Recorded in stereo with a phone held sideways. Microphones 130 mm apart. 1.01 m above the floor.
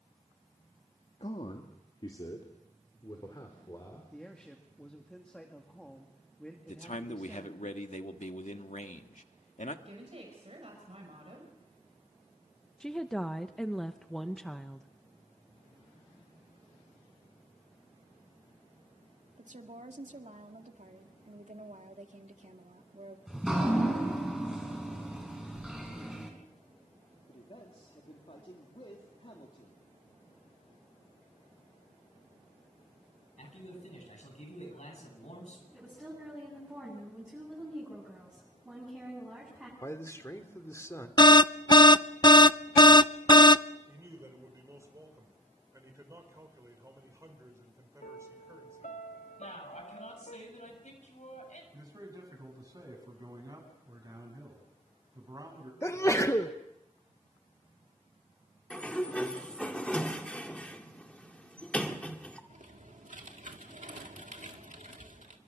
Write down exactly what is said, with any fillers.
Gone, he said, with a half laugh. The airship was within sight of home. When the time that we have it ready, they will be within range. And I... Give and take, sir. That's my motto. She had died and left one child. But Sir Bors and Sir Lionel departed, and within a while they came to Camelot, where... The events have been fighting with Hamilton. After you have finished, I shall give you a glass of warm... It was still early in the morning when two little Negro girls, one carrying a large pack... By the strength of the sun... He knew that it would be most welcome, and he could not calculate how many hundreds in Confederacy currency. Now, I cannot say that I think you are... It is very difficult to say if we're going up or downhill. The barometer...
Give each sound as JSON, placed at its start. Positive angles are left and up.
{"t": 1.2, "sound": "a man speaking", "side_deg": 45, "distance_m": 1.9}
{"t": 4.1, "sound": "a man speaking", "side_deg": 5, "distance_m": 2.0}
{"t": 6.7, "sound": "a man speaking", "side_deg": 65, "distance_m": 1.5}
{"t": 9.8, "sound": "a woman speaking", "side_deg": -50, "distance_m": 6.0}
{"t": 12.8, "sound": "a woman speaking", "side_deg": 5, "distance_m": 0.8}
{"t": 19.4, "sound": "a woman speaking", "side_deg": -65, "distance_m": 2.0}
{"t": 23.3, "sound": "dripping", "side_deg": -5, "distance_m": 5.0}
{"t": 27.3, "sound": "a man speaking", "side_deg": 45, "distance_m": 2.5}
{"t": 33.4, "sound": "a man speaking", "side_deg": 60, "distance_m": 9.0}
{"t": 35.7, "sound": "a woman speaking", "side_deg": -10, "distance_m": 9.0}
{"t": 39.8, "sound": "a man speaking", "side_deg": 20, "distance_m": 2.0}
{"t": 41.2, "sound": "an alarm", "side_deg": 35, "distance_m": 0.5}
{"t": 43.9, "sound": "a man speaking", "side_deg": -25, "distance_m": 4.5}
{"t": 48.0, "sound": "a piano", "side_deg": 85, "distance_m": 1.2}
{"t": 49.4, "sound": "a woman speaking", "side_deg": 65, "distance_m": 7.5}
{"t": 51.7, "sound": "a man speaking", "side_deg": -30, "distance_m": 7.0}
{"t": 55.8, "sound": "a sneeze", "side_deg": 20, "distance_m": 1.0}
{"t": 58.7, "sound": "a sliding door", "side_deg": 10, "distance_m": 1.9}
{"t": 62.5, "sound": "typing on a keyboard", "side_deg": -70, "distance_m": 1.9}